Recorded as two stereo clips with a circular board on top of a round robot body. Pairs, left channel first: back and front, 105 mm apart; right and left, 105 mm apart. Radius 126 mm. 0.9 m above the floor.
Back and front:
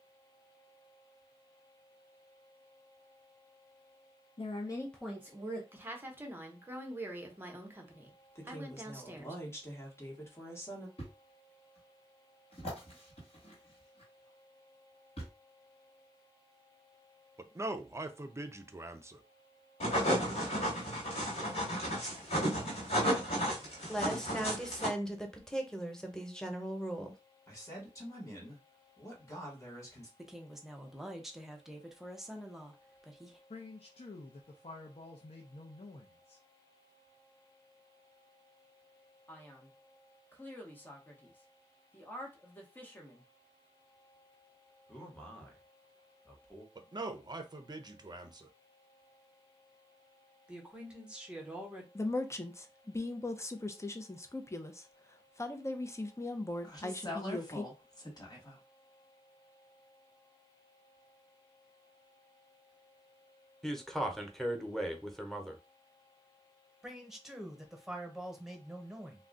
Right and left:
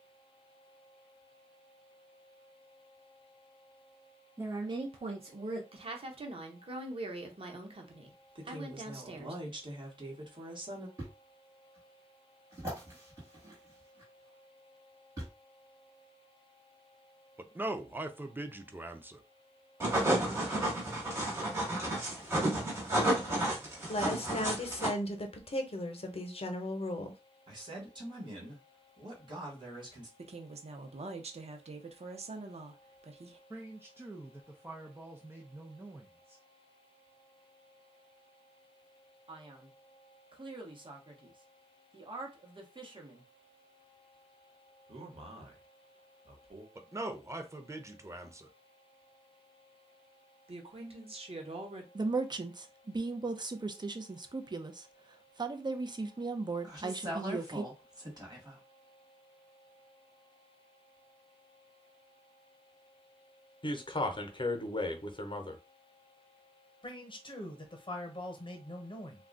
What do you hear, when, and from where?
4.4 s a woman speaking: 160° left, 0.6 m; by 5.6 s 55° left, 0.8 m
5.7 s a woman speaking: 70° left, 0.9 m
8.3 s a woman speaking: 120° left, 1.3 m
11.0 s a thud: 150° left, 1.4 m
17.4 s a man speaking: 35° left, 0.5 m
19.8 s writing: 155° left, 1.2 m
23.9 s a woman speaking: 95° right, 0.7 m
27.5 s a man speaking: 125° left, 1.7 m
30.2 s a woman speaking: 85° left, 0.7 m
33.5 s a man speaking: 160° left, 0.6 m
39.3 s a man speaking: 110° left, 1.1 m
44.9 s a man speaking: 100° left, 1.1 m
46.8 s a man speaking: 35° left, 0.7 m
50.5 s a woman speaking: 80° left, 1.0 m
52.0 s a woman speaking: 125° left, 0.6 m
56.6 s a woman speaking: 135° left, 1.5 m
63.6 s a man speaking: 95° right, 0.8 m
66.8 s a man speaking: 85° right, 0.9 m